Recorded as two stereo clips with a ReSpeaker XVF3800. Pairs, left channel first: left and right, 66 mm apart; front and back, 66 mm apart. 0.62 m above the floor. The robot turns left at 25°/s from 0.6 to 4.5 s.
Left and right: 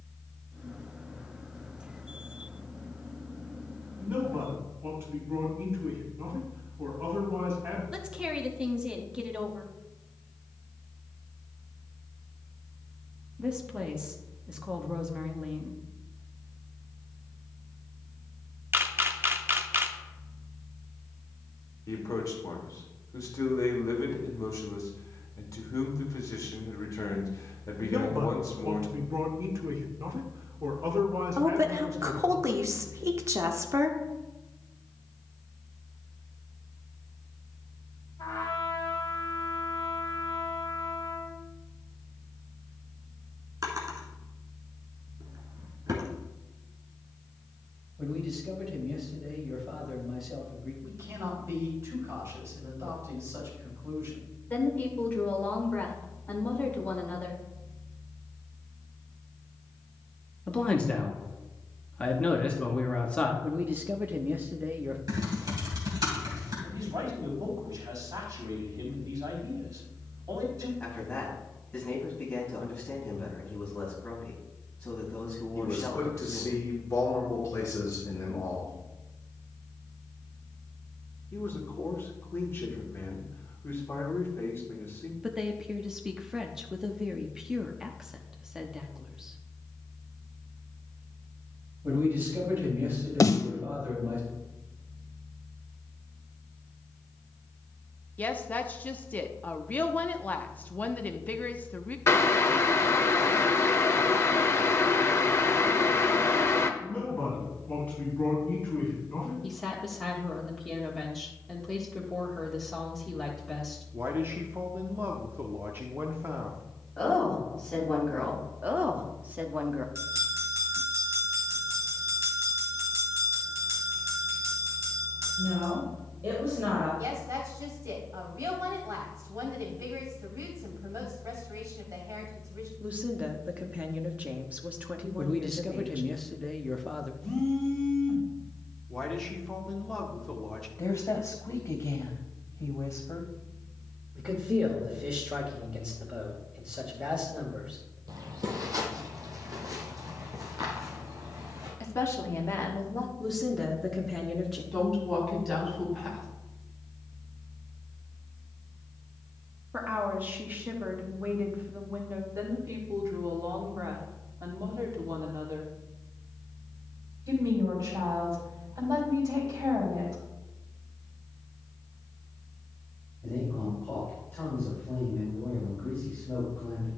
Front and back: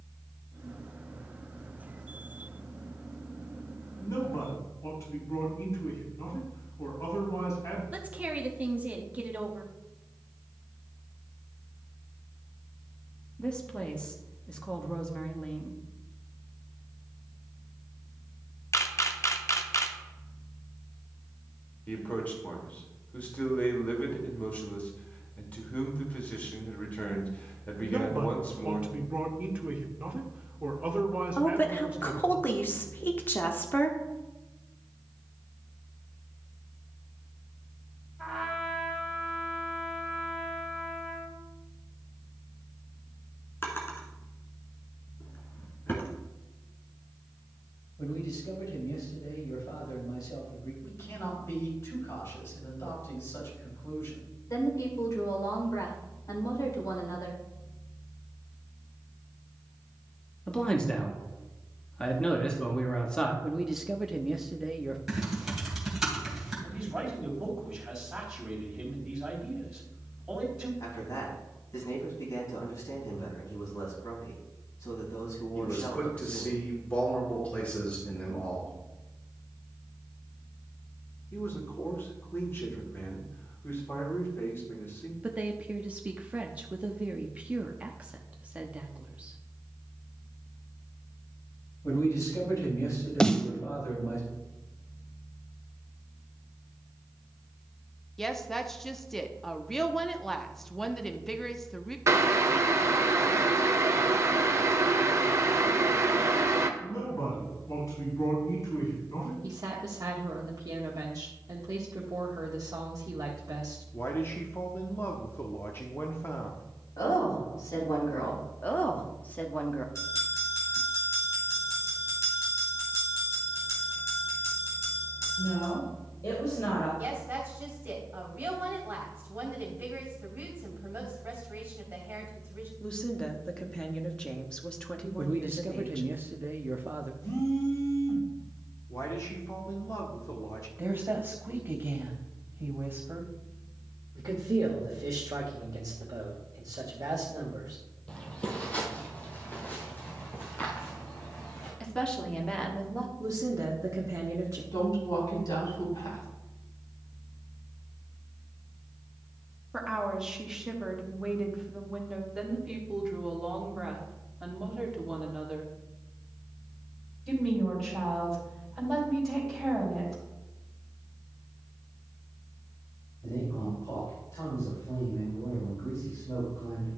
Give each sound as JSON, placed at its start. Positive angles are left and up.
{"t": 4.0, "sound": "a man speaking", "azimuth_deg": -25, "distance_m": 4.0}
{"t": 7.9, "sound": "a woman speaking", "azimuth_deg": -145, "distance_m": 1.0}
{"t": 13.4, "sound": "a woman speaking", "azimuth_deg": -45, "distance_m": 1.0}
{"t": 18.7, "sound": "a camera shutter", "azimuth_deg": -35, "distance_m": 0.7}
{"t": 21.9, "sound": "a man speaking", "azimuth_deg": 65, "distance_m": 1.9}
{"t": 27.8, "sound": "a man speaking", "azimuth_deg": -115, "distance_m": 1.4}
{"t": 31.4, "sound": "a woman speaking", "azimuth_deg": -55, "distance_m": 1.0}
{"t": 38.2, "sound": "a trumpet", "azimuth_deg": 85, "distance_m": 2.0}
{"t": 43.6, "sound": "a drawer", "azimuth_deg": -55, "distance_m": 1.6}
{"t": 48.0, "sound": "a man speaking", "azimuth_deg": 0, "distance_m": 3.0}
{"t": 50.8, "sound": "a man speaking", "azimuth_deg": -45, "distance_m": 4.0}
{"t": 54.5, "sound": "a woman speaking", "azimuth_deg": 25, "distance_m": 1.9}
{"t": 60.5, "sound": "a man speaking", "azimuth_deg": 50, "distance_m": 1.1}
{"t": 63.4, "sound": "a man speaking", "azimuth_deg": -100, "distance_m": 0.6}
{"t": 65.1, "sound": "typing on a keyboard", "azimuth_deg": -100, "distance_m": 3.0}
{"t": 66.6, "sound": "a man speaking", "azimuth_deg": -100, "distance_m": 3.5}
{"t": 70.8, "sound": "a man speaking", "azimuth_deg": 15, "distance_m": 3.5}
{"t": 75.5, "sound": "a man speaking", "azimuth_deg": 50, "distance_m": 2.0}
{"t": 81.3, "sound": "a man speaking", "azimuth_deg": 45, "distance_m": 2.0}
{"t": 85.2, "sound": "a woman speaking", "azimuth_deg": -150, "distance_m": 0.6}
{"t": 91.8, "sound": "a man speaking", "azimuth_deg": -35, "distance_m": 4.0}
{"t": 93.2, "sound": "a snare drum", "azimuth_deg": 75, "distance_m": 0.6}
{"t": 98.2, "sound": "a woman speaking", "azimuth_deg": 75, "distance_m": 0.7}
{"t": 102.1, "sound": "boiling", "azimuth_deg": 140, "distance_m": 0.7}
{"t": 106.8, "sound": "a man speaking", "azimuth_deg": 30, "distance_m": 4.0}
{"t": 109.4, "sound": "a woman speaking", "azimuth_deg": 180, "distance_m": 1.3}
{"t": 113.9, "sound": "a man speaking", "azimuth_deg": -45, "distance_m": 0.8}
{"t": 117.0, "sound": "a woman speaking", "azimuth_deg": 15, "distance_m": 4.0}
{"t": 118.6, "sound": "a woman speaking", "azimuth_deg": -45, "distance_m": 1.0}
{"t": 120.0, "sound": "a bell", "azimuth_deg": -45, "distance_m": 3.0}
{"t": 125.4, "sound": "a woman speaking", "azimuth_deg": -35, "distance_m": 2.5}
{"t": 127.0, "sound": "a woman speaking", "azimuth_deg": -120, "distance_m": 3.0}
{"t": 132.8, "sound": "a woman speaking", "azimuth_deg": -60, "distance_m": 1.0}
{"t": 135.2, "sound": "a man speaking", "azimuth_deg": 175, "distance_m": 0.7}
{"t": 137.2, "sound": "a phone buzzing", "azimuth_deg": 15, "distance_m": 2.0}
{"t": 138.9, "sound": "a man speaking", "azimuth_deg": 10, "distance_m": 1.7}
{"t": 140.8, "sound": "a woman speaking", "azimuth_deg": 130, "distance_m": 2.5}
{"t": 144.2, "sound": "a man speaking", "azimuth_deg": -150, "distance_m": 1.5}
{"t": 148.1, "sound": "footsteps", "azimuth_deg": -75, "distance_m": 1.4}
{"t": 151.8, "sound": "a woman speaking", "azimuth_deg": 70, "distance_m": 1.4}
{"t": 153.2, "sound": "a woman speaking", "azimuth_deg": 180, "distance_m": 1.2}
{"t": 154.7, "sound": "a woman speaking", "azimuth_deg": 0, "distance_m": 4.5}
{"t": 159.7, "sound": "a woman speaking", "azimuth_deg": -105, "distance_m": 1.2}
{"t": 162.3, "sound": "a woman speaking", "azimuth_deg": -105, "distance_m": 1.6}
{"t": 167.3, "sound": "a woman speaking", "azimuth_deg": -90, "distance_m": 3.5}
{"t": 173.2, "sound": "a man speaking", "azimuth_deg": 25, "distance_m": 4.0}